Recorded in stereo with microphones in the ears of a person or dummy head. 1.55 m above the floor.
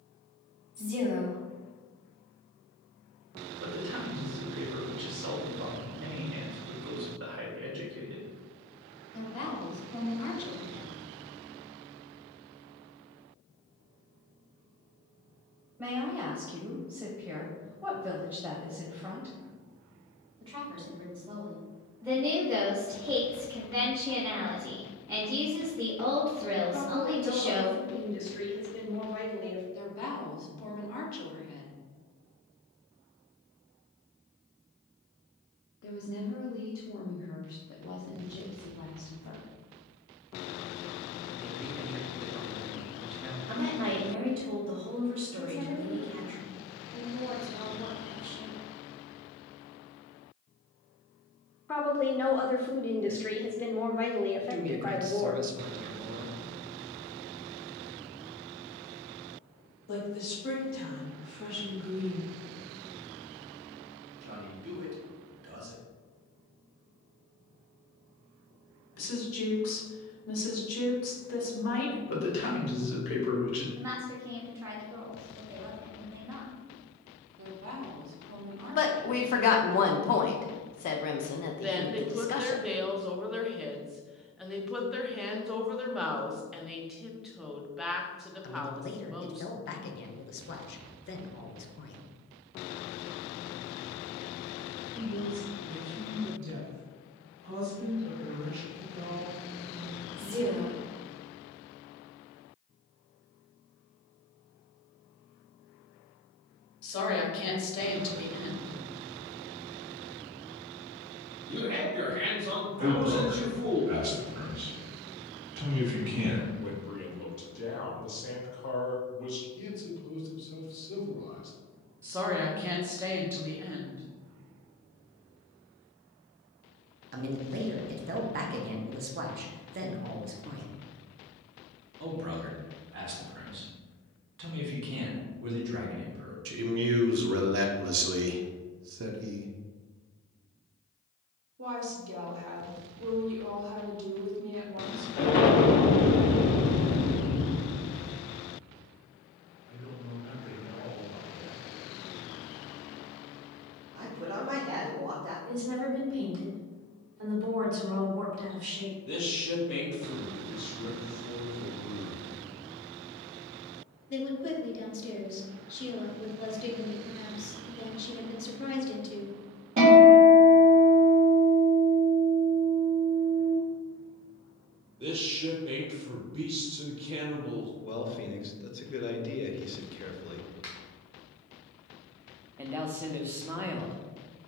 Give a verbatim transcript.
Zero. But the Times is a paper which is seldom thought in any hands but those of the highly educated. The battles from the archer. May I ask you, said Pierre, what village that is in front? The trappers had ridden slowly. The new ghost hates conventionality and uses the old thrills Probably only to show the industry has been more regulated. Their battles form an arch overhead. There was never a Lee to Worminghurst that wasn't a gypsy Lansingburgh. On that night, Mary told the whole of her story to Lady Catherine. And more to all what Probably no other food industry has been more vitally affected by the war. Like the springtime, fresh and green. Johnny Do It does it. Missus Jukes, Missus Jukes, this might... But the Times is a paper which is... The master came to try the girls, but they left him and they not. Their vows only are... But we'd forgotten one point, said Remsen at the then end of the discussion. Then they put their veils over their heads, and they put their hands over their mouths, and they tiptoed back to the palace. Later, they fell back again with a splash. Then all was quiet. He was the king of death, husband of the worshipful God. Zero. Sorry, I can't stay until the end. You have your hands on thousands, you fool, asked the prince. Tell me if you can. When Brian looked down, the Sandcar, which he had supposed himself civilized. Sorry, I can't stay until the end. A minute later, it fell back again with a splash. Then all was quiet. Oh, brother, asked the prince. Tell me if you can, where the dragon emperor. She mused relentlessly, said he. Wise Galahad, will you all have to do with me at once? I don't know nothing at all about that. I put on my hat and walked out. It's never been painted, and the boards are all warped out of shape. This ship ain't food. It's written for the food. They went quickly downstairs. Sheila, with less dignity perhaps, than she had been surprised into. This ship ain't for beasts and cannibals. Well, Phoenix, that's a good idea, he said carefully. And Alcindor smiled.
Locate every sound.
0.8 s a woman speaking: 45° left (ahead or behind), 1.4 m
3.6 s a man speaking: 65° right (ahead or behind), 1.0 m
9.1 s a woman speaking: 35° left (ahead or behind), 1.4 m
15.8 s a woman speaking: 10° right (ahead or behind), 1.3 m
20.4 s a woman speaking: 30° right (ahead or behind), 1.5 m
22.0 s a woman speaking: 15° right (ahead or behind), 1.2 m
26.7 s a woman speaking: 60° left (ahead or behind), 1.1 m
29.7 s a woman speaking: 50° left (ahead or behind), 1.8 m
35.8 s a woman speaking: 60° left (ahead or behind), 0.6 m
41.4 s a man speaking: centre (ahead or behind), 0.8 m
43.5 s a woman speaking: 70° right (ahead or behind), 1.1 m
45.4 s a woman speaking: 35° left (ahead or behind), 0.9 m
51.7 s a woman speaking: 10° left (ahead or behind), 0.6 m
54.5 s a man speaking: 45° right (ahead or behind), 0.6 m
59.9 s a woman speaking: 75° left (ahead or behind), 1.6 m
64.2 s a man speaking: 75° right (ahead or behind), 1.2 m
69.0 s a woman speaking: 80° left, 1.7 m
72.1 s a man speaking: 50° left (ahead or behind), 1.1 m
73.8 s a woman speaking: 20° right (ahead or behind), 0.6 m
77.4 s a woman speaking: 85° right, 1.0 m
78.8 s a woman speaking: 45° left (ahead or behind), 0.5 m
81.6 s a woman speaking: centre (ahead or behind), 0.6 m
88.4 s a man speaking: 55° left (ahead or behind), 0.7 m
94.9 s a woman speaking: 60° right (ahead or behind), 1.4 m
100.2 s a woman speaking: 35° right (ahead or behind), 0.8 m
106.8 s a woman speaking: 50° left (ahead or behind), 1.9 m
111.5 s a man speaking: 50° right (ahead or behind), 1.8 m
112.8 s a man speaking: 75° right (ahead or behind), 1.6 m
116.6 s a man speaking: 60° left (ahead or behind), 1.3 m
119.5 s a man speaking: 65° left (ahead or behind), 1.7 m
122.0 s a woman speaking: 15° right (ahead or behind), 0.5 m
127.1 s a man speaking: 55° right (ahead or behind), 0.7 m
132.0 s a man speaking: 65° right (ahead or behind), 1.0 m
136.4 s a man speaking: 65° right (ahead or behind), 0.5 m
141.6 s a woman speaking: 75° right (ahead or behind), 1.1 m
145.2 s an explosion: 50° left (ahead or behind), 0.6 m
149.7 s a man speaking: 80° left, 1.7 m
153.9 s a man speaking: 45° right (ahead or behind), 0.8 m
155.4 s a woman speaking: 75° right (ahead or behind), 1.6 m
159.1 s a man speaking: 55° left (ahead or behind), 1.2 m
160.5 s a man speaking: 80° left, 1.2 m
164.1 s a woman speaking: 40° left (ahead or behind), 1.2 m
169.8 s a guitar: 35° right (ahead or behind), 1.6 m
175.0 s a man speaking: 35° right (ahead or behind), 0.9 m
177.8 s a man speaking: 40° left (ahead or behind), 0.7 m
180.6 s a finger snap: 25° left (ahead or behind), 0.9 m
182.6 s a woman speaking: 15° right (ahead or behind), 0.6 m